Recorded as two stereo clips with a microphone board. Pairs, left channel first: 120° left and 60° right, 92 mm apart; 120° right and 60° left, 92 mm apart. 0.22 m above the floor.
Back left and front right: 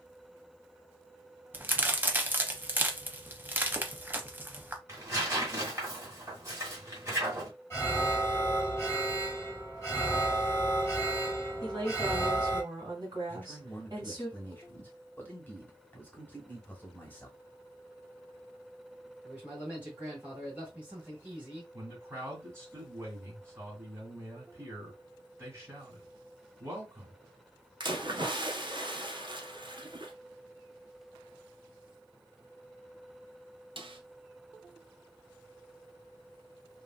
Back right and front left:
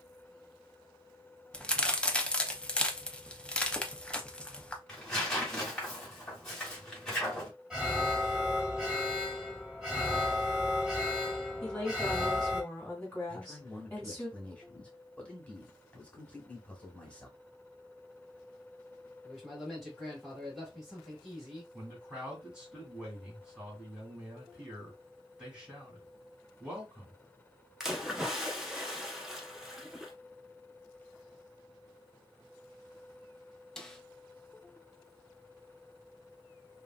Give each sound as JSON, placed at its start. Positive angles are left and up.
{"t": 1.5, "sound": "a crack", "azimuth_deg": -65, "distance_m": 0.6}
{"t": 4.9, "sound": "tearing paper", "azimuth_deg": -40, "distance_m": 1.8}
{"t": 7.7, "sound": "an alarm", "azimuth_deg": 125, "distance_m": 1.8}
{"t": 11.6, "sound": "a woman speaking", "azimuth_deg": -50, "distance_m": 1.7}
{"t": 13.3, "sound": "a man speaking", "azimuth_deg": 175, "distance_m": 1.2}
{"t": 19.2, "sound": "a man speaking", "azimuth_deg": -35, "distance_m": 1.6}
{"t": 21.7, "sound": "a man speaking", "azimuth_deg": -15, "distance_m": 1.9}
{"t": 27.8, "sound": "a splash", "azimuth_deg": -25, "distance_m": 0.8}
{"t": 33.8, "sound": "a snare drum", "azimuth_deg": -35, "distance_m": 0.6}